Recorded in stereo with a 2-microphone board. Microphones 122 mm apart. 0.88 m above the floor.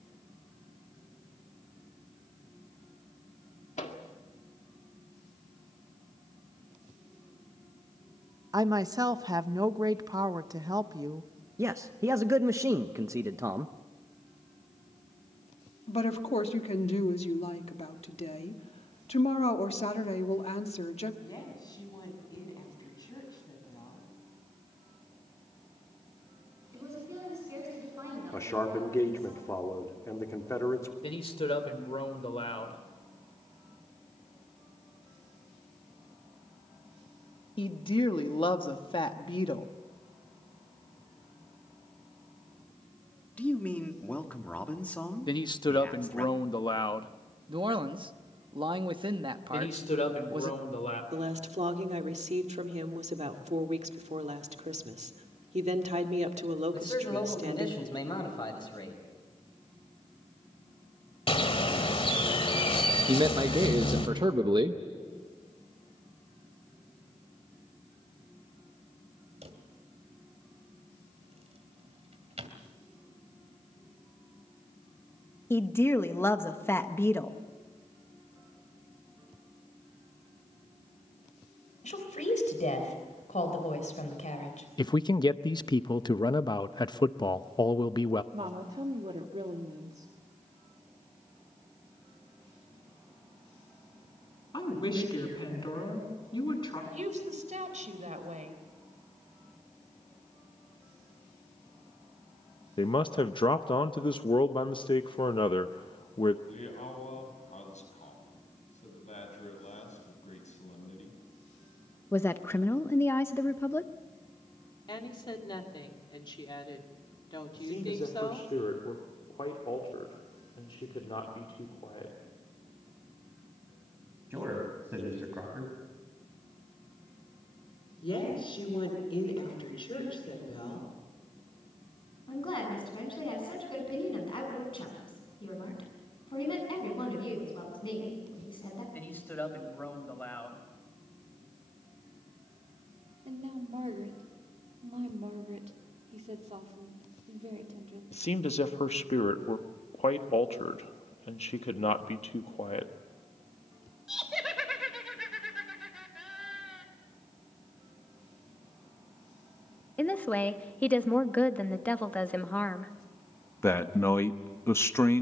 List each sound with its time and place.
3.8 s a microwave: 75° left (ahead or behind), 1.9 m
8.5 s a woman speaking: 30° right (ahead or behind), 0.7 m
11.6 s a man speaking: 25° right (ahead or behind), 0.7 m
15.9 s a woman speaking: 60° left (ahead or behind), 1.6 m
21.2 s a woman speaking: 35° left (ahead or behind), 6.5 m
26.7 s a woman speaking: 25° right (ahead or behind), 7.5 m
28.3 s a man speaking: 25° left (ahead or behind), 2.5 m
31.0 s a man speaking: 50° left (ahead or behind), 2.5 m
37.6 s a woman speaking: 45° left (ahead or behind), 1.4 m
43.4 s a man speaking: 10° left (ahead or behind), 1.6 m
45.3 s a man speaking: 40° left (ahead or behind), 0.9 m
47.5 s a man speaking: 45° right (ahead or behind), 1.1 m
49.5 s a man speaking: 75° left (ahead or behind), 3.5 m
51.1 s a woman speaking: 65° right (ahead or behind), 1.9 m
56.7 s a man speaking: 40° left (ahead or behind), 6 m
61.3 s a bird: 50° left (ahead or behind), 1.5 m
63.1 s a man speaking: 40° right (ahead or behind), 0.9 m
69.4 s a drawer: 65° right (ahead or behind), 2.5 m
75.5 s a woman speaking: 20° left (ahead or behind), 1.1 m
81.8 s a woman speaking: 80° left, 3.5 m
84.8 s a man speaking: 35° left (ahead or behind), 0.5 m
88.3 s a woman speaking: 60° right (ahead or behind), 1.9 m
94.5 s a woman speaking: 45° left (ahead or behind), 7.5 m
96.9 s a woman speaking: 85° right, 3.5 m
102.8 s a man speaking: 45° left (ahead or behind), 0.7 m
106.5 s a man speaking: 75° left (ahead or behind), 5.5 m
112.1 s a woman speaking: 20° left (ahead or behind), 0.7 m
114.9 s a woman speaking: 40° left (ahead or behind), 2.5 m
117.5 s a man speaking: 50° left (ahead or behind), 2.5 m
124.3 s a man speaking: 20° right (ahead or behind), 4.5 m
128.0 s a woman speaking: 45° left (ahead or behind), 9.5 m
132.3 s a woman speaking: 40° left (ahead or behind), 8 m
138.9 s a man speaking: 15° left (ahead or behind), 4.5 m
143.2 s a woman speaking: 65° right (ahead or behind), 2.5 m
148.1 s a man speaking: 60° left (ahead or behind), 1.1 m
154.1 s laughter: 5° right (ahead or behind), 4 m
160.0 s a woman speaking: 15° left (ahead or behind), 1.1 m
163.6 s a man speaking: 20° left (ahead or behind), 0.9 m